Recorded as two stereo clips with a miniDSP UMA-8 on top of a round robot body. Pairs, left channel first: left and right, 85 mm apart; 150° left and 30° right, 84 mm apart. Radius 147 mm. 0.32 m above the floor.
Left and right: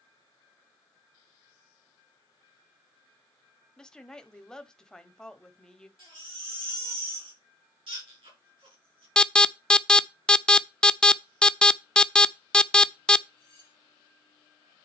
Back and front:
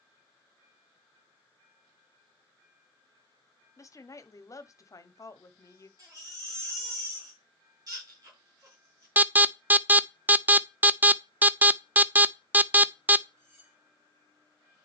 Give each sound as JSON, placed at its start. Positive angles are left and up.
{"t": 3.8, "sound": "a woman speaking", "azimuth_deg": 170, "distance_m": 1.0}
{"t": 6.0, "sound": "a baby crying", "azimuth_deg": -75, "distance_m": 4.5}
{"t": 9.2, "sound": "an alarm", "azimuth_deg": 20, "distance_m": 0.6}
{"t": 13.4, "sound": "cutlery clinking", "azimuth_deg": -90, "distance_m": 7.0}